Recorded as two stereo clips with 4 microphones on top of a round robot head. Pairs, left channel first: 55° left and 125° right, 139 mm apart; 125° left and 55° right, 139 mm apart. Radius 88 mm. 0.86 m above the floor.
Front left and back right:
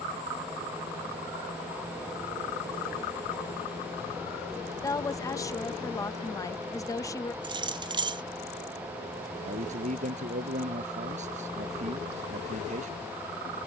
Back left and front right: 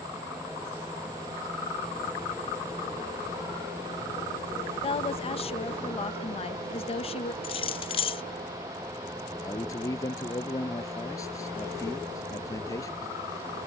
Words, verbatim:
Belle was as sure of her lot in life as though she were. Are we to leave them to overrun our forests, our food, our plantations?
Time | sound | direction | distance
4.8 | a woman speaking | 110° left | ?
7.4 | keys jangling | 175° left | ?
9.4 | a man speaking | 165° right | ?